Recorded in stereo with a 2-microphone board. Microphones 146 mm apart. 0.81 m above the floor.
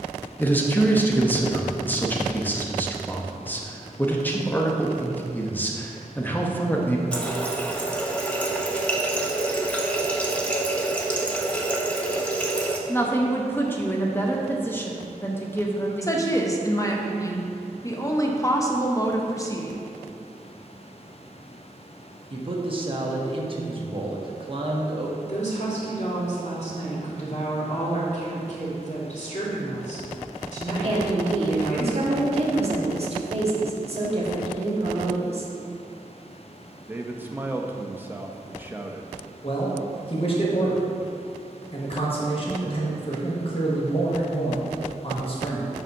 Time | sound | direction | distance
0.4 | a man speaking | 15° left (ahead or behind) | 0.7 m
7.1 | a running tap | 10° left (ahead or behind) | 0.7 m
12.9 | a woman speaking | 15° left (ahead or behind) | 0.6 m
16.0 | a woman speaking | 20° left (ahead or behind) | 0.6 m
22.3 | a man speaking | 35° right (ahead or behind) | 0.9 m
25.2 | a woman speaking | 50° left (ahead or behind) | 1.8 m
30.8 | a woman speaking | 45° right (ahead or behind) | 1.2 m
36.9 | a man speaking | 15° right (ahead or behind) | 0.5 m
39.4 | a man speaking | 40° left (ahead or behind) | 1.3 m